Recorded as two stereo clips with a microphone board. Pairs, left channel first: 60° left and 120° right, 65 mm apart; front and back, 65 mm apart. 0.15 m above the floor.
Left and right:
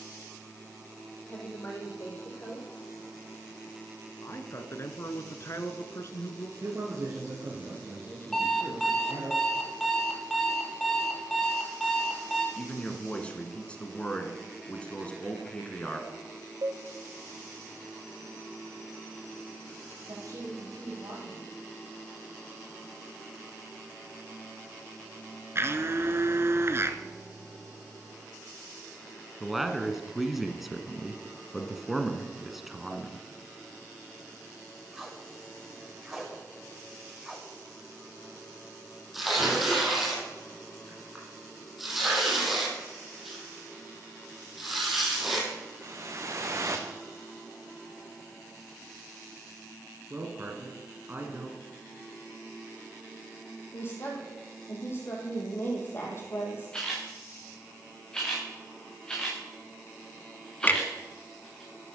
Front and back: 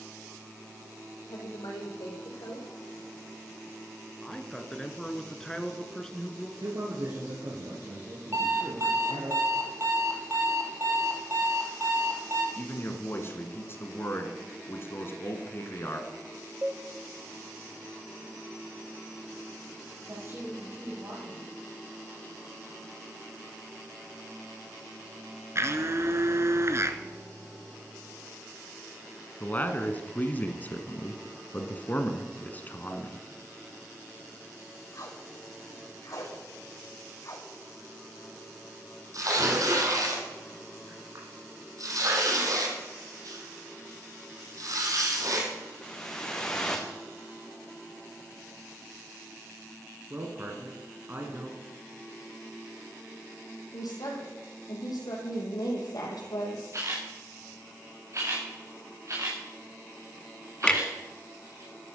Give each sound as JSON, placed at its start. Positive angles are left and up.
{"t": 1.3, "sound": "a woman speaking", "azimuth_deg": 5, "distance_m": 5.5}
{"t": 4.2, "sound": "a man speaking", "azimuth_deg": 80, "distance_m": 1.5}
{"t": 6.6, "sound": "a man speaking", "azimuth_deg": -170, "distance_m": 3.5}
{"t": 8.3, "sound": "an alarm clock", "azimuth_deg": 145, "distance_m": 2.5}
{"t": 12.6, "sound": "a man speaking", "azimuth_deg": 0, "distance_m": 2.0}
{"t": 16.6, "sound": "a cowbell", "azimuth_deg": -115, "distance_m": 1.5}
{"t": 20.1, "sound": "a woman speaking", "azimuth_deg": -135, "distance_m": 4.5}
{"t": 25.6, "sound": "a blender", "azimuth_deg": -155, "distance_m": 1.2}
{"t": 29.4, "sound": "a man speaking", "azimuth_deg": -35, "distance_m": 1.4}
{"t": 34.9, "sound": "tape being pulled", "azimuth_deg": -35, "distance_m": 5.5}
{"t": 39.1, "sound": "tearing paper", "azimuth_deg": 155, "distance_m": 3.5}
{"t": 45.8, "sound": "a whoosh", "azimuth_deg": -75, "distance_m": 2.5}
{"t": 50.1, "sound": "a woman speaking", "azimuth_deg": -155, "distance_m": 1.9}
{"t": 53.7, "sound": "a woman speaking", "azimuth_deg": 10, "distance_m": 5.0}
{"t": 56.7, "sound": "a camera shutter", "azimuth_deg": 140, "distance_m": 5.5}
{"t": 60.6, "sound": "a clunk", "azimuth_deg": 55, "distance_m": 1.1}